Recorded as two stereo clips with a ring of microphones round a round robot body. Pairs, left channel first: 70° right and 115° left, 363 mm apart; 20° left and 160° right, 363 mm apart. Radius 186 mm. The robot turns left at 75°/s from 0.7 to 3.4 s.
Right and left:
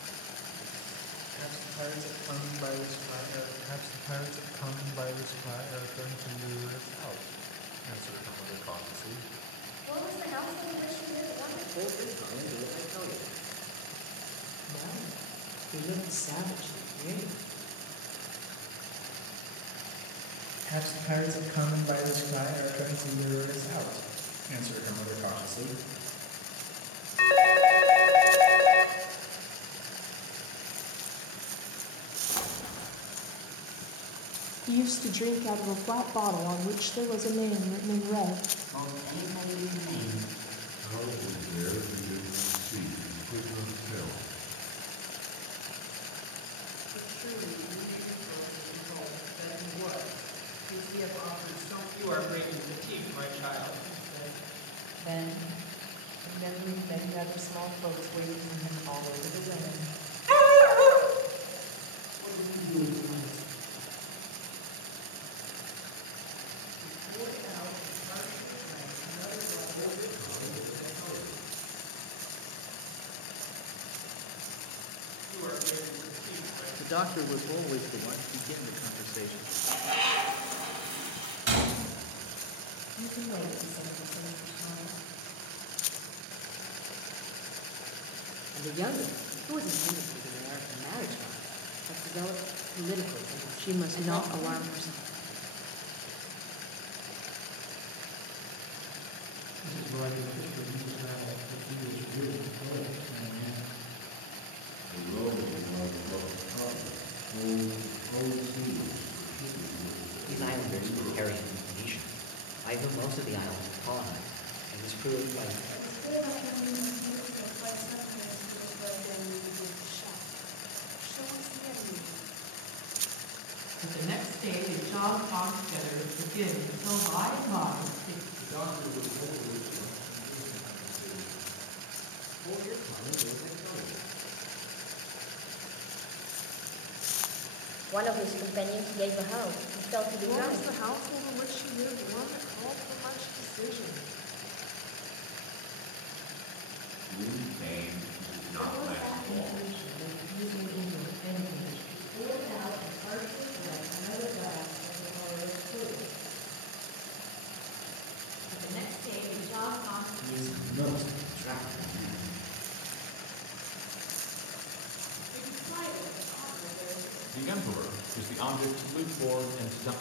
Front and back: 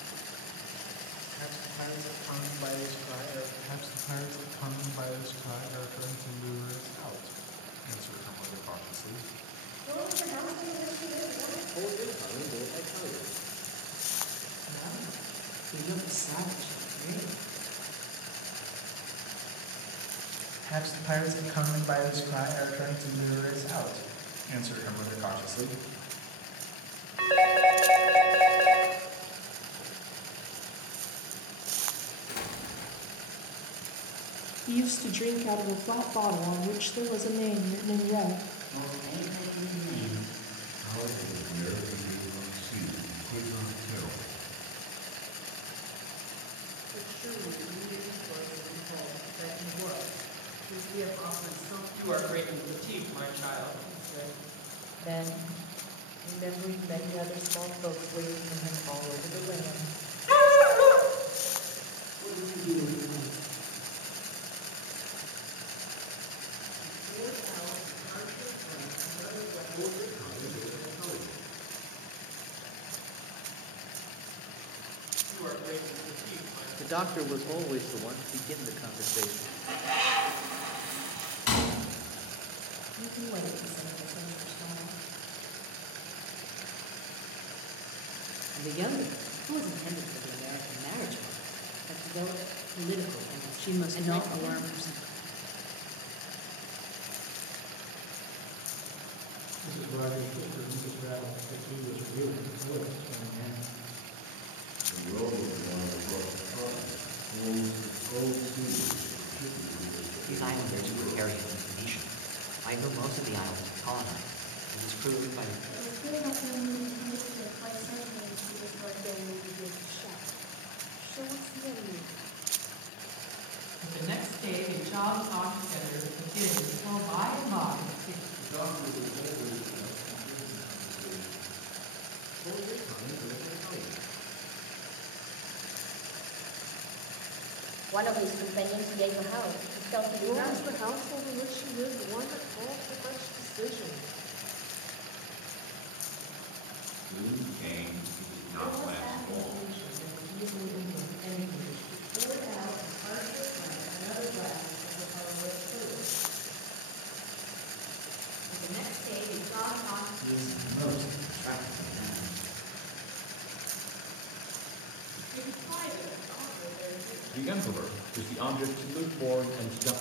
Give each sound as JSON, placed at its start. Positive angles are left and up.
{"t": 1.3, "sound": "a man speaking", "azimuth_deg": 75, "distance_m": 2.0}
{"t": 3.6, "sound": "a man speaking", "azimuth_deg": 15, "distance_m": 1.2}
{"t": 9.9, "sound": "a woman speaking", "azimuth_deg": -85, "distance_m": 2.0}
{"t": 11.8, "sound": "a man speaking", "azimuth_deg": 85, "distance_m": 1.4}
{"t": 14.7, "sound": "a woman speaking", "azimuth_deg": -135, "distance_m": 1.8}
{"t": 20.6, "sound": "a man speaking", "azimuth_deg": 180, "distance_m": 2.5}
{"t": 27.2, "sound": "a phone ringing", "azimuth_deg": -70, "distance_m": 2.0}
{"t": 32.3, "sound": "an explosion", "azimuth_deg": -5, "distance_m": 0.7}
{"t": 34.7, "sound": "a woman speaking", "azimuth_deg": -5, "distance_m": 0.8}
{"t": 38.7, "sound": "a man speaking", "azimuth_deg": -105, "distance_m": 3.0}
{"t": 40.8, "sound": "a man speaking", "azimuth_deg": -165, "distance_m": 3.5}
{"t": 46.9, "sound": "a woman speaking", "azimuth_deg": -110, "distance_m": 1.6}
{"t": 51.9, "sound": "a woman speaking", "azimuth_deg": 160, "distance_m": 3.0}
{"t": 55.0, "sound": "a woman speaking", "azimuth_deg": 110, "distance_m": 1.9}
{"t": 60.3, "sound": "a dog barking", "azimuth_deg": 80, "distance_m": 1.8}
{"t": 62.2, "sound": "a man speaking", "azimuth_deg": -90, "distance_m": 2.5}
{"t": 66.8, "sound": "a woman speaking", "azimuth_deg": -165, "distance_m": 5.5}
{"t": 69.7, "sound": "a man speaking", "azimuth_deg": -75, "distance_m": 3.0}
{"t": 75.3, "sound": "a woman speaking", "azimuth_deg": -150, "distance_m": 4.5}
{"t": 76.8, "sound": "a man speaking", "azimuth_deg": -65, "distance_m": 0.9}
{"t": 79.5, "sound": "a bird", "azimuth_deg": -170, "distance_m": 2.5}
{"t": 81.5, "sound": "a gunshot", "azimuth_deg": 60, "distance_m": 2.0}
{"t": 83.0, "sound": "a woman speaking", "azimuth_deg": -135, "distance_m": 1.8}
{"t": 88.5, "sound": "a man speaking", "azimuth_deg": 170, "distance_m": 1.0}
{"t": 93.6, "sound": "a woman speaking", "azimuth_deg": 30, "distance_m": 0.8}
{"t": 99.6, "sound": "a man speaking", "azimuth_deg": 165, "distance_m": 4.5}
{"t": 104.9, "sound": "a man speaking", "azimuth_deg": 165, "distance_m": 4.5}
{"t": 110.3, "sound": "a man speaking", "azimuth_deg": -130, "distance_m": 1.4}
{"t": 115.7, "sound": "a woman speaking", "azimuth_deg": -75, "distance_m": 3.0}
{"t": 119.0, "sound": "a woman speaking", "azimuth_deg": -75, "distance_m": 1.6}
{"t": 123.8, "sound": "a woman speaking", "azimuth_deg": -160, "distance_m": 4.0}
{"t": 128.4, "sound": "a man speaking", "azimuth_deg": 160, "distance_m": 3.5}
{"t": 132.4, "sound": "a man speaking", "azimuth_deg": -15, "distance_m": 1.4}
{"t": 137.9, "sound": "a woman speaking", "azimuth_deg": -155, "distance_m": 1.7}
{"t": 140.2, "sound": "a woman speaking", "azimuth_deg": -80, "distance_m": 1.1}
{"t": 147.1, "sound": "a man speaking", "azimuth_deg": 160, "distance_m": 5.5}
{"t": 148.6, "sound": "a woman speaking", "azimuth_deg": -155, "distance_m": 3.5}
{"t": 151.9, "sound": "a woman speaking", "azimuth_deg": -140, "distance_m": 4.5}
{"t": 158.5, "sound": "a woman speaking", "azimuth_deg": -125, "distance_m": 2.0}
{"t": 160.2, "sound": "a man speaking", "azimuth_deg": -175, "distance_m": 5.0}
{"t": 165.3, "sound": "a woman speaking", "azimuth_deg": 170, "distance_m": 4.0}
{"t": 167.3, "sound": "a man speaking", "azimuth_deg": -60, "distance_m": 1.4}